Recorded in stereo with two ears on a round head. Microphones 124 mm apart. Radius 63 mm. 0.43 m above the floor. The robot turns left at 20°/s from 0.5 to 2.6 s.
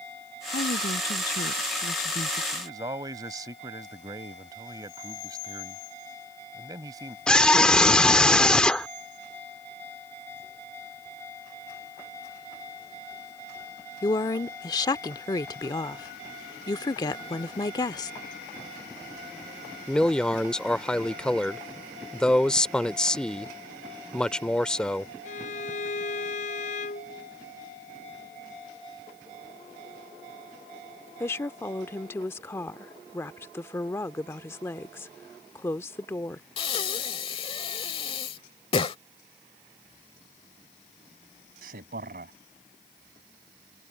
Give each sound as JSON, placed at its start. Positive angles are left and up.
{"t": 0.5, "sound": "a woman speaking", "azimuth_deg": 95}
{"t": 2.5, "sound": "a man speaking", "side_deg": -25}
{"t": 7.3, "sound": "a scream", "side_deg": 5}
{"t": 14.0, "sound": "a woman speaking", "side_deg": 25}
{"t": 19.9, "sound": "a man speaking", "side_deg": 5}
{"t": 25.2, "sound": "a violin", "side_deg": 60}
{"t": 31.2, "sound": "a woman speaking", "side_deg": 15}
{"t": 36.6, "sound": "breathing", "side_deg": 40}
{"t": 41.6, "sound": "a man speaking", "side_deg": -75}